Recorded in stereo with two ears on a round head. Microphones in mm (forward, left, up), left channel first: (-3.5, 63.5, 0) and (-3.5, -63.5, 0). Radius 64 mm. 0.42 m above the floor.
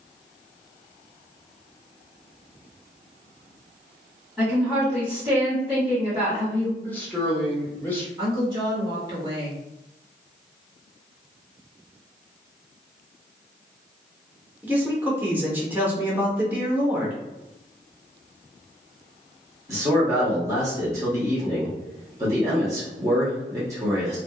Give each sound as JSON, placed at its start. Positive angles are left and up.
{"t": 4.4, "sound": "a woman speaking", "side_deg": -5, "distance_m": 1.3}
{"t": 6.8, "sound": "a man speaking", "side_deg": 15, "distance_m": 1.0}
{"t": 8.2, "sound": "a woman speaking", "side_deg": -30, "distance_m": 1.1}
{"t": 14.6, "sound": "a man speaking", "side_deg": -15, "distance_m": 0.8}
{"t": 19.7, "sound": "a man speaking", "side_deg": -25, "distance_m": 1.0}